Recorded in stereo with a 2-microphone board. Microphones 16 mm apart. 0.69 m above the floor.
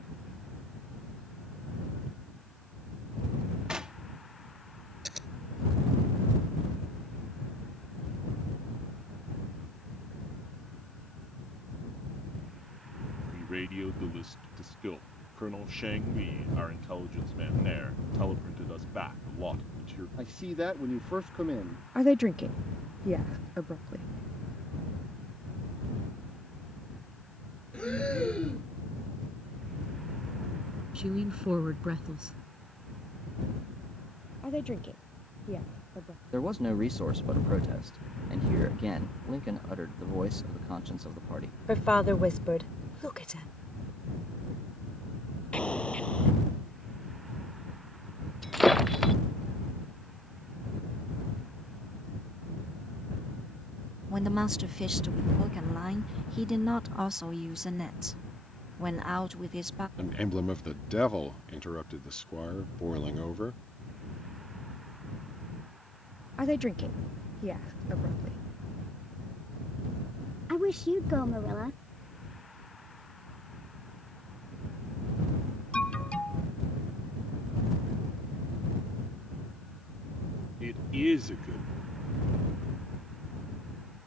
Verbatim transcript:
We radioed the list to Skill. Colonel Shang Li, our intelligence man there, teleprinted us back a lot of material. I see that when you first come in. Are they drinking? He asked abruptly. She leaned forward, breathless. Are they drinking? He asked abruptly. There was no resource but a protest, and here again, Lincoln uttered the voice of the conscience of the party. Her father whispered, "Look at her." When the monster fished with hook and line, he did not also use a net. When out with his buck... An emblem of the devil, interrupted the squire, boiling over. Are they drinking? He asked abruptly. I wish you'd go, Marilla. It is a good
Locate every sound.
3.7 s knocking: 50° right (ahead or behind)
5.0 s scissors: 15° right (ahead or behind)
13.3 s a man speaking: 20° right (ahead or behind)
20.2 s a man speaking: 45° right (ahead or behind)
21.9 s a woman speaking: 30° right (ahead or behind)
27.7 s breathing: 70° left (ahead or behind)
30.9 s a woman speaking: 55° right (ahead or behind)
34.4 s a woman speaking: 60° left (ahead or behind)
36.3 s a man speaking: 30° right (ahead or behind)
41.7 s a woman speaking: 60° left (ahead or behind)
45.5 s an explosion: 85° left
48.4 s breaking glass: centre (ahead or behind)
54.1 s a woman speaking: 25° right (ahead or behind)
60.0 s a man speaking: 50° left (ahead or behind)
66.4 s a woman speaking: 20° left (ahead or behind)
70.5 s a woman speaking: 20° right (ahead or behind)
75.7 s an alarm: 75° left (ahead or behind)
80.6 s a man speaking: 40° right (ahead or behind)